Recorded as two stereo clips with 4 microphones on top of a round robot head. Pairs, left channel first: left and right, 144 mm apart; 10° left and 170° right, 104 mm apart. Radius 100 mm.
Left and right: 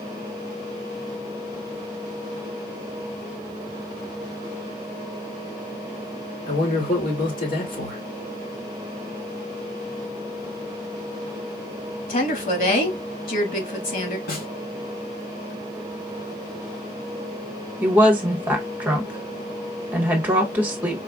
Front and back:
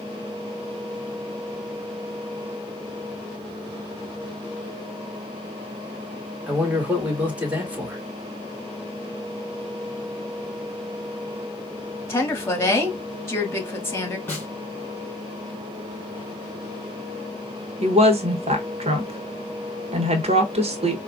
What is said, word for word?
I wonder what we both did that for. Tenderfoot, eh? Jeered Bigfoot Sander. He was, in fact, drunk, and had dropped asleep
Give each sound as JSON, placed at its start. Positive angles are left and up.
{"t": 6.5, "sound": "a man speaking", "azimuth_deg": 110, "distance_m": 2.0}
{"t": 12.1, "sound": "a woman speaking", "azimuth_deg": 75, "distance_m": 1.7}
{"t": 14.3, "sound": "a snare drum", "azimuth_deg": 85, "distance_m": 3.5}
{"t": 17.8, "sound": "a woman speaking", "azimuth_deg": -170, "distance_m": 1.0}